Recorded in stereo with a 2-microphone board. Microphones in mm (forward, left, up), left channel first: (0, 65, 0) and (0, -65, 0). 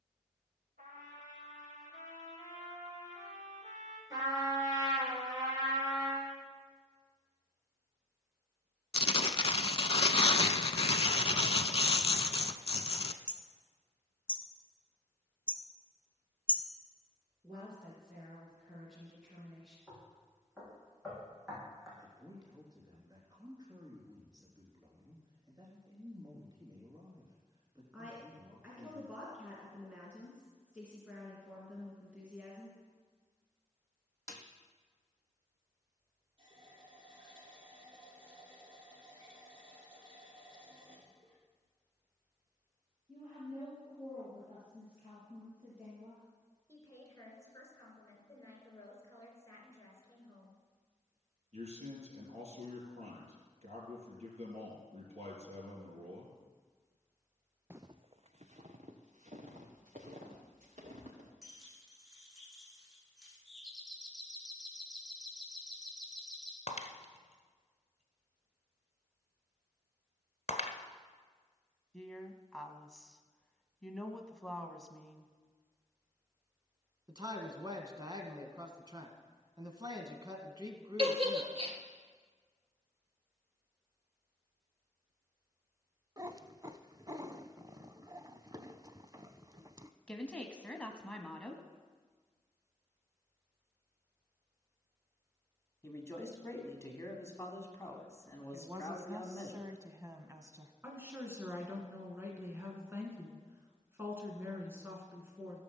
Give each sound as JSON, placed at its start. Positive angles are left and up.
{"t": 0.8, "sound": "a trumpet", "side_deg": -75, "distance_m": 5.0}
{"t": 4.1, "sound": "a trumpet", "side_deg": -25, "distance_m": 4.0}
{"t": 8.9, "sound": "tearing paper", "side_deg": 45, "distance_m": 0.5}
{"t": 13.3, "sound": "hammering", "side_deg": 15, "distance_m": 0.6}
{"t": 17.4, "sound": "a woman speaking", "side_deg": -5, "distance_m": 4.0}
{"t": 19.9, "sound": "knocking", "side_deg": 0, "distance_m": 7.0}
{"t": 22.0, "sound": "a man speaking", "side_deg": -35, "distance_m": 3.0}
{"t": 27.9, "sound": "a woman speaking", "side_deg": -10, "distance_m": 2.5}
{"t": 34.3, "sound": "a snare drum", "side_deg": 25, "distance_m": 1.4}
{"t": 36.4, "sound": "a running tap", "side_deg": -40, "distance_m": 4.0}
{"t": 43.1, "sound": "a woman speaking", "side_deg": -10, "distance_m": 4.0}
{"t": 46.7, "sound": "a woman speaking", "side_deg": 25, "distance_m": 3.5}
{"t": 51.5, "sound": "a man speaking", "side_deg": -60, "distance_m": 3.5}
{"t": 57.7, "sound": "footsteps", "side_deg": -15, "distance_m": 0.5}
{"t": 61.4, "sound": "keys jangling", "side_deg": 0, "distance_m": 6.0}
{"t": 63.5, "sound": "a doorbell", "side_deg": 0, "distance_m": 3.0}
{"t": 66.7, "sound": "breaking glass", "side_deg": 65, "distance_m": 1.1}
{"t": 71.9, "sound": "a woman speaking", "side_deg": 5, "distance_m": 1.1}
{"t": 77.1, "sound": "a man speaking", "side_deg": -35, "distance_m": 1.5}
{"t": 81.0, "sound": "a giggle", "side_deg": -50, "distance_m": 1.4}
{"t": 86.2, "sound": "a cat meowing", "side_deg": -30, "distance_m": 0.5}
{"t": 90.1, "sound": "a woman speaking", "side_deg": 10, "distance_m": 1.0}
{"t": 95.8, "sound": "a man speaking", "side_deg": 20, "distance_m": 1.7}
{"t": 98.5, "sound": "a woman speaking", "side_deg": -25, "distance_m": 1.1}
{"t": 100.8, "sound": "a woman speaking", "side_deg": -20, "distance_m": 2.5}